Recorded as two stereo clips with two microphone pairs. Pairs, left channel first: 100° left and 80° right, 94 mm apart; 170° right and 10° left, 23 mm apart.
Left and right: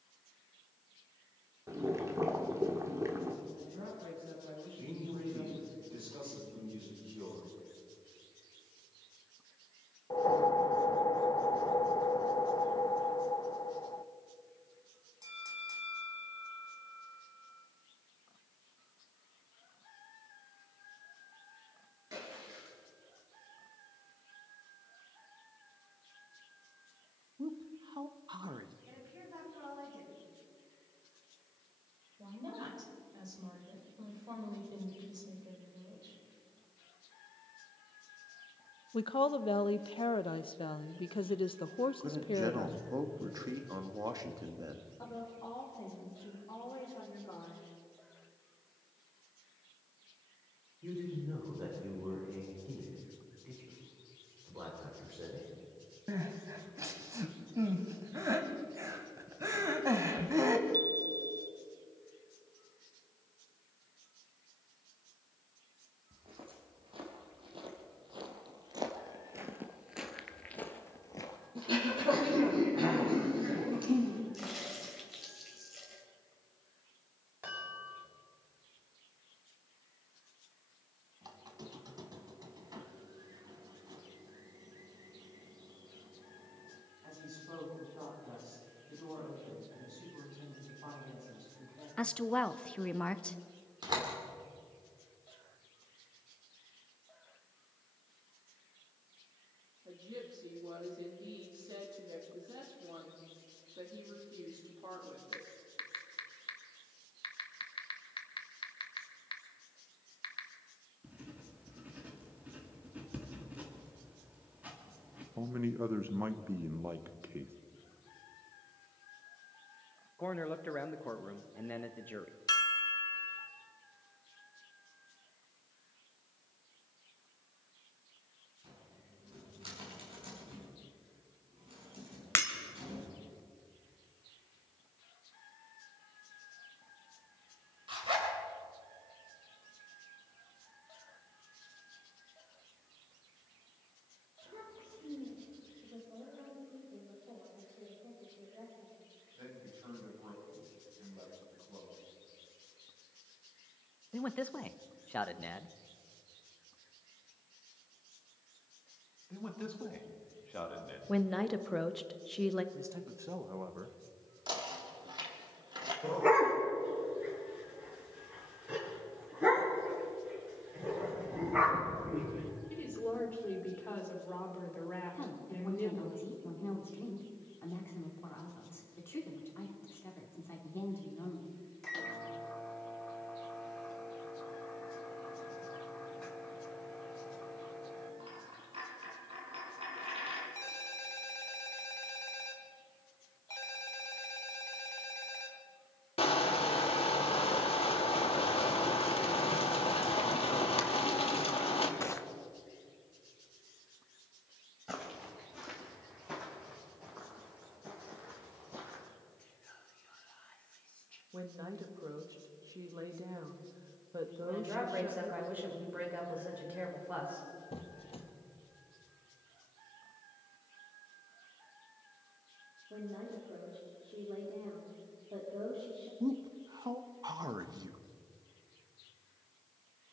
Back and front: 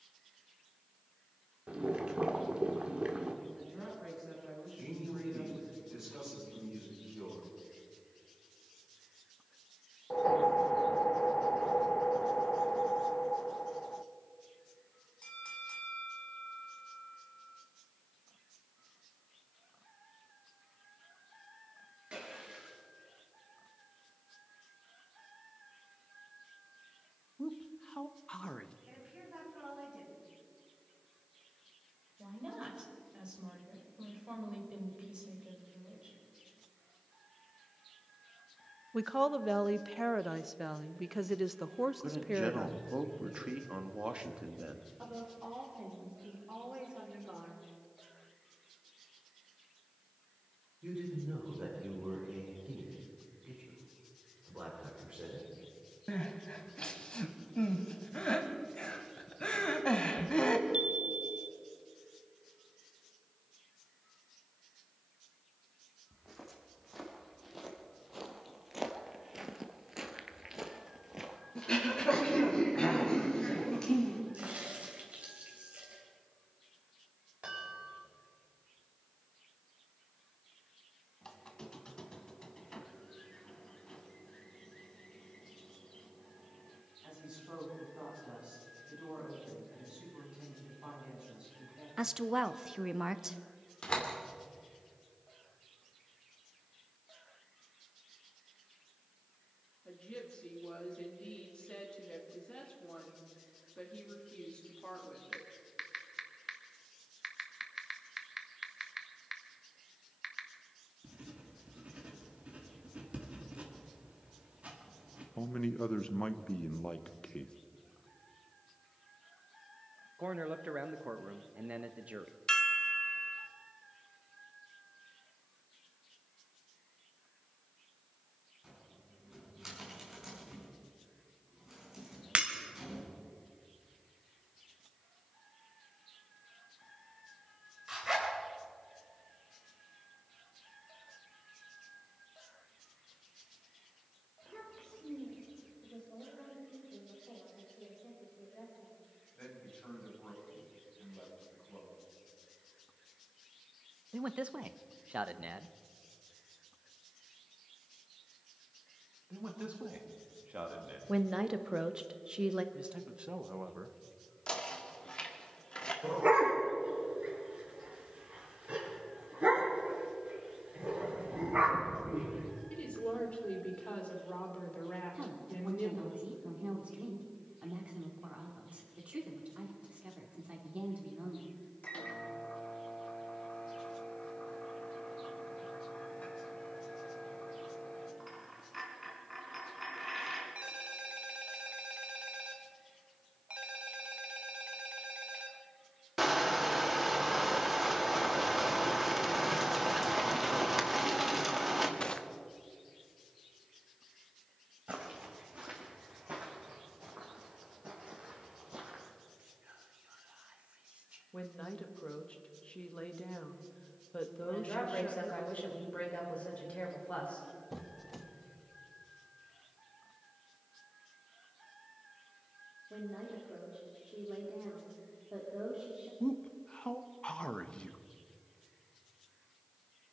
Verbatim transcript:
In new field, discussing new music theory. How are you? It appears after all I did. Why not? Asked Margaret, who had formerly been the peacemaker of the village. We call the valley Paradise Valley because it is the horse's paradise. Couldn't General Pope retreat on Washington then? Above all things, be always on your guard. You didn't know that you were a teenager, did you? The Black Doctor say. As he spoke and thought thus, the door opened and the superintendent of finances, who had... As to wealth, he remarked. A gypsy was indeed said to have possessed one, but he refused to part with it. How many others might be in like case? Coroner looked around the courtroom and then at the jury. It was only around the fifteen before that she attempted to address him. Then he turned abruptly and left for the club. They went this way, shouted Ned. They went this way, shouted Ned. When night approached, she like this type of cell, however. It is largely because of Robber the Rat Hell, and one Nibble. Can't always eat from Harold's drink. A maximum of four ossos, the truth of which I have discovered since I began to be lonely. When night approached, she lay down, but though when a drought breaks up, I wish it wouldn't break up with such a terrible fuss. When night approached, she lay down, but though she... Whoop, how are you?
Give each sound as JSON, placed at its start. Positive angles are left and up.
{"t": 1.7, "sound": "boiling", "azimuth_deg": -25, "distance_m": 1.4}
{"t": 3.4, "sound": "a woman speaking", "azimuth_deg": -70, "distance_m": 8.5}
{"t": 4.8, "sound": "a man speaking", "azimuth_deg": -60, "distance_m": 8.0}
{"t": 10.1, "sound": "a whoosh", "azimuth_deg": 145, "distance_m": 0.6}
{"t": 15.2, "sound": "a bell", "azimuth_deg": -135, "distance_m": 2.5}
{"t": 22.1, "sound": "a splash", "azimuth_deg": -35, "distance_m": 7.5}
{"t": 27.4, "sound": "a man speaking", "azimuth_deg": -120, "distance_m": 0.7}
{"t": 28.9, "sound": "a woman speaking", "azimuth_deg": -30, "distance_m": 6.5}
{"t": 32.2, "sound": "a woman speaking", "azimuth_deg": -35, "distance_m": 4.0}
{"t": 38.9, "sound": "a woman speaking", "azimuth_deg": 95, "distance_m": 0.5}
{"t": 42.0, "sound": "a man speaking", "azimuth_deg": -30, "distance_m": 1.3}
{"t": 45.0, "sound": "a woman speaking", "azimuth_deg": 50, "distance_m": 3.5}
{"t": 50.8, "sound": "a man speaking", "azimuth_deg": -35, "distance_m": 3.5}
{"t": 56.1, "sound": "crying", "azimuth_deg": -135, "distance_m": 1.3}
{"t": 60.7, "sound": "a chime", "azimuth_deg": -30, "distance_m": 0.5}
{"t": 66.1, "sound": "footsteps", "azimuth_deg": -80, "distance_m": 3.0}
{"t": 71.5, "sound": "throat clearing", "azimuth_deg": -110, "distance_m": 4.5}
{"t": 74.3, "sound": "a crack", "azimuth_deg": 5, "distance_m": 3.0}
{"t": 77.4, "sound": "a chime", "azimuth_deg": -15, "distance_m": 5.5}
{"t": 81.2, "sound": "a squeak", "azimuth_deg": -120, "distance_m": 1.4}
{"t": 87.0, "sound": "a woman speaking", "azimuth_deg": -35, "distance_m": 7.5}
{"t": 92.0, "sound": "a woman speaking", "azimuth_deg": 45, "distance_m": 0.5}
{"t": 93.8, "sound": "a door slam", "azimuth_deg": -125, "distance_m": 2.5}
{"t": 99.8, "sound": "a woman speaking", "azimuth_deg": -125, "distance_m": 2.0}
{"t": 105.3, "sound": "typing on a keyboard", "azimuth_deg": 90, "distance_m": 1.3}
{"t": 111.0, "sound": "writing", "azimuth_deg": -10, "distance_m": 2.0}
{"t": 115.4, "sound": "a man speaking", "azimuth_deg": -145, "distance_m": 0.7}
{"t": 120.2, "sound": "a man speaking", "azimuth_deg": 30, "distance_m": 0.6}
{"t": 122.5, "sound": "a chime", "azimuth_deg": 140, "distance_m": 0.9}
{"t": 128.6, "sound": "a cupboard door", "azimuth_deg": -60, "distance_m": 6.0}
{"t": 132.3, "sound": "breaking glass", "azimuth_deg": 35, "distance_m": 1.8}
{"t": 137.9, "sound": "a zipper", "azimuth_deg": -55, "distance_m": 4.0}
{"t": 144.4, "sound": "a child speaking", "azimuth_deg": -105, "distance_m": 2.5}
{"t": 145.8, "sound": "a woman speaking", "azimuth_deg": -135, "distance_m": 5.5}
{"t": 149.3, "sound": "a man speaking", "azimuth_deg": -120, "distance_m": 5.5}
{"t": 154.1, "sound": "a man speaking", "azimuth_deg": 25, "distance_m": 0.6}
{"t": 159.3, "sound": "a man speaking", "azimuth_deg": 20, "distance_m": 2.0}
{"t": 161.1, "sound": "a woman speaking", "azimuth_deg": 15, "distance_m": 0.8}
{"t": 162.7, "sound": "a man speaking", "azimuth_deg": -25, "distance_m": 0.9}
{"t": 164.5, "sound": "knocking", "azimuth_deg": -125, "distance_m": 1.8}
{"t": 166.0, "sound": "a dog barking", "azimuth_deg": -10, "distance_m": 4.5}
{"t": 172.7, "sound": "a woman speaking", "azimuth_deg": 170, "distance_m": 3.5}
{"t": 175.1, "sound": "a woman speaking", "azimuth_deg": 35, "distance_m": 3.0}
{"t": 181.8, "sound": "a microwave", "azimuth_deg": 180, "distance_m": 3.0}
{"t": 188.2, "sound": "a dropped coin", "azimuth_deg": -80, "distance_m": 3.5}
{"t": 190.6, "sound": "a ringtone", "azimuth_deg": 40, "distance_m": 1.7}
{"t": 196.2, "sound": "crushing", "azimuth_deg": 95, "distance_m": 1.4}
{"t": 202.0, "sound": "crushing", "azimuth_deg": 150, "distance_m": 0.8}
{"t": 204.9, "sound": "footsteps", "azimuth_deg": 0, "distance_m": 5.0}
{"t": 209.4, "sound": "whispering", "azimuth_deg": 25, "distance_m": 1.6}
{"t": 211.3, "sound": "a woman speaking", "azimuth_deg": -135, "distance_m": 1.4}
{"t": 214.4, "sound": "a woman speaking", "azimuth_deg": -155, "distance_m": 4.0}
{"t": 217.7, "sound": "a squeak", "azimuth_deg": 105, "distance_m": 1.3}
{"t": 222.9, "sound": "a woman speaking", "azimuth_deg": -50, "distance_m": 2.0}
{"t": 226.2, "sound": "a man speaking", "azimuth_deg": -130, "distance_m": 0.8}